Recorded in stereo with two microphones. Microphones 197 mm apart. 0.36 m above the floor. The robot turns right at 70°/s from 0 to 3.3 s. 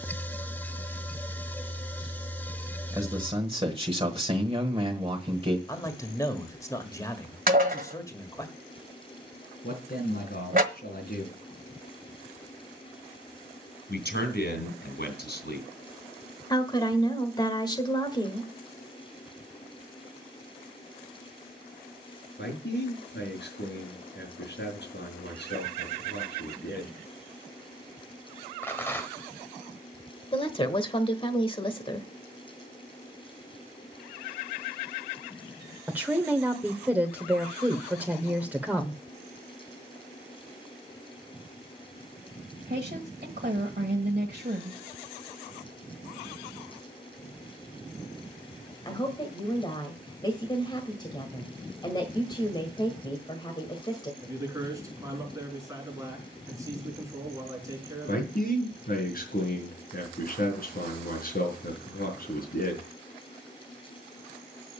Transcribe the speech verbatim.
As the sun set, she saw the same young man walking gait. I'd like to know if it's not jabbing. I'm searching and quite. What then, my God, shall I do? We turned in and went to sleep. How could I know that I should love you? Mikey, I exclaimed after satisfying myself on what we did. The letter was from the family solicitor. A tree may not be fitted to bear fruit for ten years to come. Patience and Clara are in the next room. I hope that you and I may see them happy together, and that you too may thank me for having assisted me. Have you the courage to climb up there beside the black and seize the control while I take care of it? Mikey, I exclaimed after satisfying myself that the fox was dead.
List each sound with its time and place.
2.9 s a man speaking: 15° right (ahead or behind), 1.3 m; by 5.6 s 30° right (ahead or behind), 1.3 m
5.7 s a man speaking: 15° left (ahead or behind), 1.6 m
7.5 s dishes clattering: 50° right (ahead or behind), 1.3 m
9.6 s a man speaking: 55° left (ahead or behind), 3.5 m
13.9 s a man speaking: 65° left (ahead or behind), 2.5 m
16.5 s a woman speaking: 25° left (ahead or behind), 1.6 m
22.4 s a man speaking: 70° left (ahead or behind), 4 m
28.6 s a rattle: 10° left (ahead or behind), 1.5 m
30.3 s a woman speaking: 30° left (ahead or behind), 1.1 m
35.9 s a woman speaking: 10° right (ahead or behind), 1.0 m
42.7 s a woman speaking: 50° right (ahead or behind), 1.4 m
48.9 s a woman speaking: 25° left (ahead or behind), 1.8 m
54.2 s a man speaking: 15° right (ahead or behind), 4 m
58.1 s a man speaking: 50° left (ahead or behind), 4 m